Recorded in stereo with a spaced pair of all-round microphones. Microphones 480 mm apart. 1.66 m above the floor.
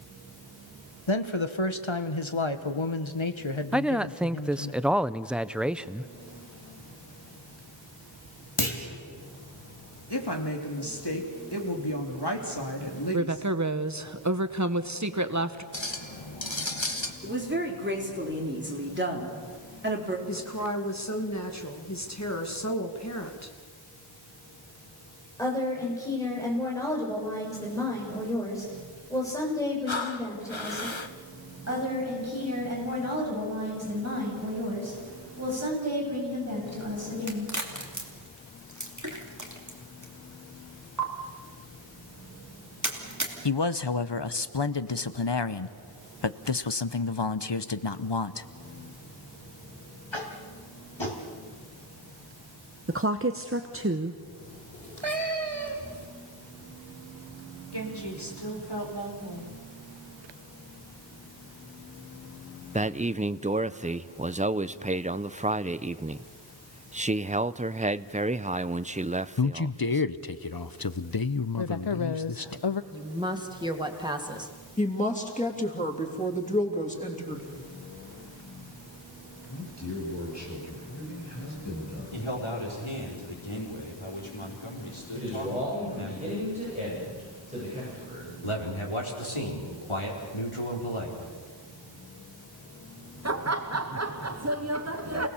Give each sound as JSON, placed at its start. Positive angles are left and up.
{"t": 1.1, "sound": "a man speaking", "side_deg": 70, "distance_m": 1.5}
{"t": 3.7, "sound": "a man speaking", "side_deg": 0, "distance_m": 0.6}
{"t": 8.6, "sound": "a clunk", "side_deg": 85, "distance_m": 3.0}
{"t": 10.1, "sound": "a woman speaking", "side_deg": 55, "distance_m": 3.5}
{"t": 13.1, "sound": "a woman speaking", "side_deg": -35, "distance_m": 1.1}
{"t": 15.7, "sound": "a clink", "side_deg": 65, "distance_m": 1.6}
{"t": 17.2, "sound": "a woman speaking", "side_deg": -20, "distance_m": 4.0}
{"t": 20.3, "sound": "a woman speaking", "side_deg": 35, "distance_m": 2.5}
{"t": 25.4, "sound": "a woman speaking", "side_deg": 5, "distance_m": 7.5}
{"t": 29.9, "sound": "breathing", "side_deg": 70, "distance_m": 1.1}
{"t": 31.7, "sound": "a woman speaking", "side_deg": -30, "distance_m": 9.0}
{"t": 37.3, "sound": "a crack", "side_deg": -35, "distance_m": 3.0}
{"t": 43.5, "sound": "a man speaking", "side_deg": 60, "distance_m": 0.8}
{"t": 50.1, "sound": "tapping", "side_deg": 70, "distance_m": 3.5}
{"t": 52.9, "sound": "a woman speaking", "side_deg": -25, "distance_m": 0.9}
{"t": 54.7, "sound": "a cat meowing", "side_deg": 15, "distance_m": 4.5}
{"t": 57.7, "sound": "a woman speaking", "side_deg": 55, "distance_m": 5.0}
{"t": 62.8, "sound": "a man speaking", "side_deg": -15, "distance_m": 0.5}
{"t": 69.4, "sound": "a man speaking", "side_deg": 45, "distance_m": 0.7}
{"t": 71.6, "sound": "a woman speaking", "side_deg": 60, "distance_m": 0.6}
{"t": 72.9, "sound": "a woman speaking", "side_deg": -10, "distance_m": 2.0}
{"t": 74.8, "sound": "a woman speaking", "side_deg": 15, "distance_m": 3.0}
{"t": 79.5, "sound": "a man speaking", "side_deg": 35, "distance_m": 9.5}
{"t": 82.1, "sound": "a man speaking", "side_deg": 75, "distance_m": 5.0}
{"t": 85.1, "sound": "a man speaking", "side_deg": -15, "distance_m": 9.5}
{"t": 88.4, "sound": "a man speaking", "side_deg": 80, "distance_m": 4.5}
{"t": 93.2, "sound": "laughter", "side_deg": -30, "distance_m": 1.0}